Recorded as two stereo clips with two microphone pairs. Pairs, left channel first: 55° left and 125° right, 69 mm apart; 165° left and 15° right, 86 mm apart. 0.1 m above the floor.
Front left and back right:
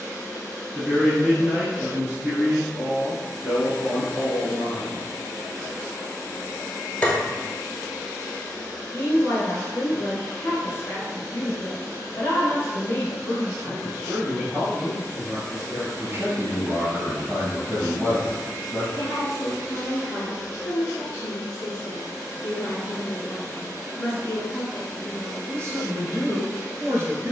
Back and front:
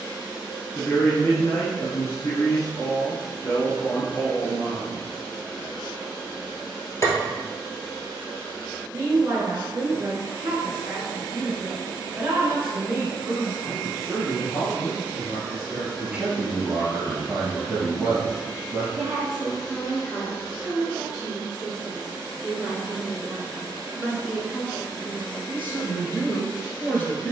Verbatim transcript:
The very midnight of mysterious awe fell upon all minds. Meanwhile, Ashton went half as fast as usual, but I must have made pretty speed. I'm sure you would help me, remarked the Scarecrow. Checking you are in time to pretty well, but perhaps this time our co-infection system is activated. Must be a culture. We certainly do. Where's the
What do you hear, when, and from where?
0.8 s a man speaking: 170° left, 1.3 m
7.0 s tapping: 120° left, 1.1 m
8.9 s a woman speaking: 25° left, 1.5 m
13.6 s a man speaking: 165° right, 1.5 m
16.0 s a man speaking: 85° right, 1.7 m
19.0 s a woman speaking: 75° left, 1.3 m
25.5 s a man speaking: 140° right, 1.4 m